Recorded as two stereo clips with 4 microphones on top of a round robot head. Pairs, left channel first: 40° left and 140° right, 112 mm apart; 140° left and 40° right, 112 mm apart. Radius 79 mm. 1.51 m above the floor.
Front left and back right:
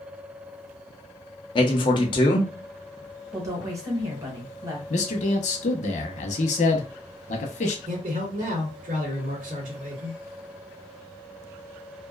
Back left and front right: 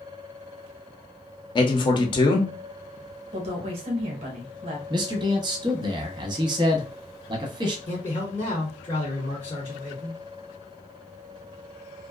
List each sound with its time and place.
1.6 s a man speaking: 90° left, 0.8 m
3.3 s a woman speaking: 80° right, 1.0 m
4.9 s a man speaking: 15° left, 0.7 m
7.9 s a man speaking: 155° right, 1.6 m